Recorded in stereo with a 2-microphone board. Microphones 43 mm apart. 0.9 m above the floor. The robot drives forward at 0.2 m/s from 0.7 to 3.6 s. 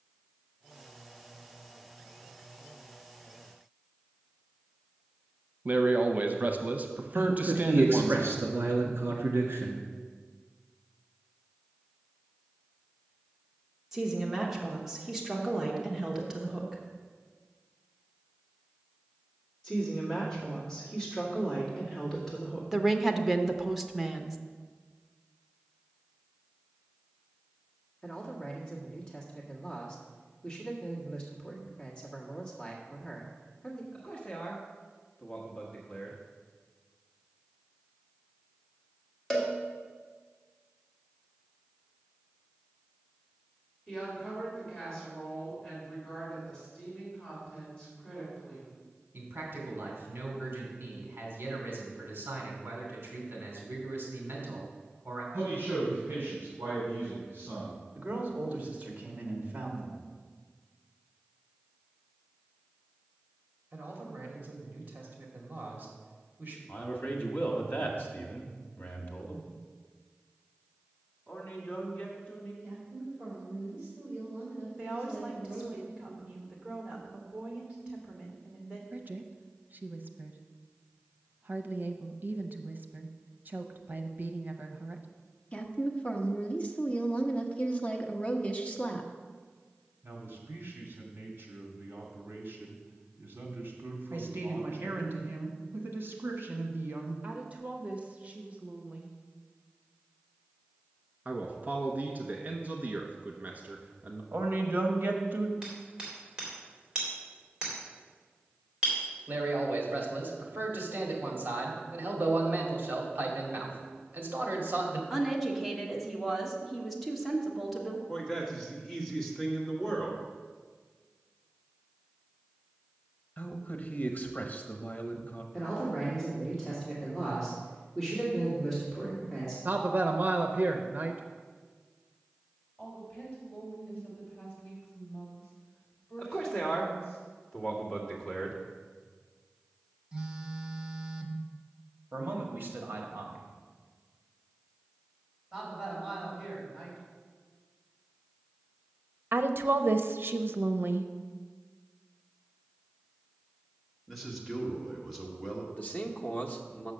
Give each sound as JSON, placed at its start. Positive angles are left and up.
{"t": 5.7, "sound": "a man speaking", "side_deg": -40, "distance_m": 0.7}
{"t": 7.2, "sound": "a man speaking", "side_deg": -60, "distance_m": 1.6}
{"t": 13.9, "sound": "a woman speaking", "side_deg": -10, "distance_m": 1.1}
{"t": 19.6, "sound": "a woman speaking", "side_deg": 10, "distance_m": 2.0}
{"t": 22.7, "sound": "a woman speaking", "side_deg": -5, "distance_m": 0.6}
{"t": 28.0, "sound": "a man speaking", "side_deg": 20, "distance_m": 1.6}
{"t": 33.9, "sound": "a man speaking", "side_deg": 25, "distance_m": 1.0}
{"t": 39.3, "sound": "a cowbell", "side_deg": 10, "distance_m": 1.6}
{"t": 43.9, "sound": "a woman speaking", "side_deg": 15, "distance_m": 3.5}
{"t": 49.1, "sound": "a man speaking", "side_deg": -55, "distance_m": 2.5}
{"t": 55.3, "sound": "a man speaking", "side_deg": -55, "distance_m": 2.5}
{"t": 58.0, "sound": "a man speaking", "side_deg": -35, "distance_m": 1.8}
{"t": 63.7, "sound": "a man speaking", "side_deg": -40, "distance_m": 2.0}
{"t": 66.7, "sound": "a man speaking", "side_deg": 50, "distance_m": 1.6}
{"t": 71.3, "sound": "a woman speaking", "side_deg": 40, "distance_m": 2.5}
{"t": 72.6, "sound": "a woman speaking", "side_deg": -30, "distance_m": 4.0}
{"t": 74.8, "sound": "a woman speaking", "side_deg": -25, "distance_m": 2.5}
{"t": 78.9, "sound": "a woman speaking", "side_deg": -45, "distance_m": 0.7}
{"t": 85.5, "sound": "a woman speaking", "side_deg": 30, "distance_m": 0.9}
{"t": 90.0, "sound": "a man speaking", "side_deg": -55, "distance_m": 2.0}
{"t": 94.1, "sound": "a woman speaking", "side_deg": -55, "distance_m": 1.4}
{"t": 97.2, "sound": "a woman speaking", "side_deg": -35, "distance_m": 1.0}
{"t": 101.2, "sound": "a man speaking", "side_deg": -35, "distance_m": 1.0}
{"t": 104.3, "sound": "a woman speaking", "side_deg": -50, "distance_m": 1.2}
{"t": 105.6, "sound": "hammering", "side_deg": -20, "distance_m": 3.0}
{"t": 109.3, "sound": "a man speaking", "side_deg": -45, "distance_m": 1.9}
{"t": 115.1, "sound": "a woman speaking", "side_deg": -5, "distance_m": 1.3}
{"t": 118.1, "sound": "a man speaking", "side_deg": 10, "distance_m": 1.8}
{"t": 123.4, "sound": "a man speaking", "side_deg": 45, "distance_m": 0.9}
{"t": 125.5, "sound": "a man speaking", "side_deg": 5, "distance_m": 2.5}
{"t": 129.7, "sound": "a man speaking", "side_deg": -45, "distance_m": 0.5}
{"t": 132.8, "sound": "a woman speaking", "side_deg": 25, "distance_m": 4.0}
{"t": 136.2, "sound": "a man speaking", "side_deg": 15, "distance_m": 2.5}
{"t": 140.1, "sound": "a phone buzzing", "side_deg": -20, "distance_m": 0.8}
{"t": 142.1, "sound": "a man speaking", "side_deg": -55, "distance_m": 1.4}
{"t": 145.5, "sound": "a man speaking", "side_deg": -5, "distance_m": 3.5}
{"t": 149.3, "sound": "a woman speaking", "side_deg": -60, "distance_m": 0.6}
{"t": 154.1, "sound": "a man speaking", "side_deg": 0, "distance_m": 1.7}
{"t": 155.7, "sound": "a man speaking", "side_deg": 40, "distance_m": 0.9}